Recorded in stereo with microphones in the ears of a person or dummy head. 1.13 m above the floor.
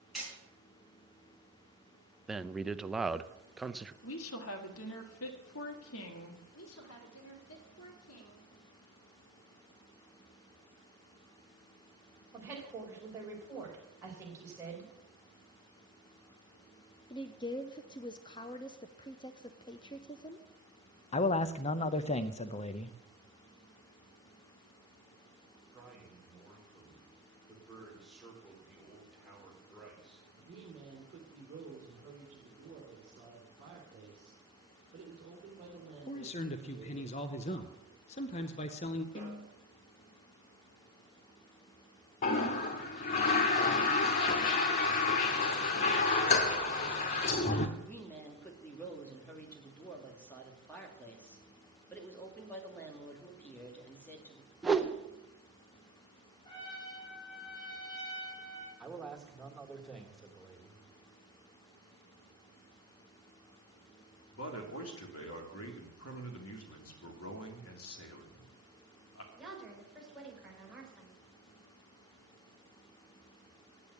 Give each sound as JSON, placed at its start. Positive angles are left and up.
{"t": 0.1, "sound": "hammering", "side_deg": -5, "distance_m": 5.5}
{"t": 2.3, "sound": "a man speaking", "side_deg": -5, "distance_m": 0.5}
{"t": 4.0, "sound": "a woman speaking", "side_deg": 75, "distance_m": 1.7}
{"t": 6.5, "sound": "a woman speaking", "side_deg": 80, "distance_m": 2.5}
{"t": 12.3, "sound": "a woman speaking", "side_deg": -20, "distance_m": 4.5}
{"t": 17.1, "sound": "a woman speaking", "side_deg": 25, "distance_m": 0.7}
{"t": 21.1, "sound": "a man speaking", "side_deg": 35, "distance_m": 0.6}
{"t": 25.7, "sound": "a man speaking", "side_deg": 0, "distance_m": 4.5}
{"t": 30.4, "sound": "a woman speaking", "side_deg": -55, "distance_m": 3.5}
{"t": 36.1, "sound": "a man speaking", "side_deg": 35, "distance_m": 0.6}
{"t": 39.1, "sound": "a snare drum", "side_deg": 25, "distance_m": 7.5}
{"t": 42.2, "sound": "a toilet flushing", "side_deg": 30, "distance_m": 0.8}
{"t": 47.8, "sound": "a woman speaking", "side_deg": 10, "distance_m": 2.0}
{"t": 54.6, "sound": "a whoosh", "side_deg": -5, "distance_m": 0.8}
{"t": 56.5, "sound": "a trumpet", "side_deg": 25, "distance_m": 6.5}
{"t": 58.8, "sound": "a man speaking", "side_deg": 5, "distance_m": 1.8}
{"t": 64.3, "sound": "a man speaking", "side_deg": 75, "distance_m": 2.0}
{"t": 69.3, "sound": "a woman speaking", "side_deg": -5, "distance_m": 4.0}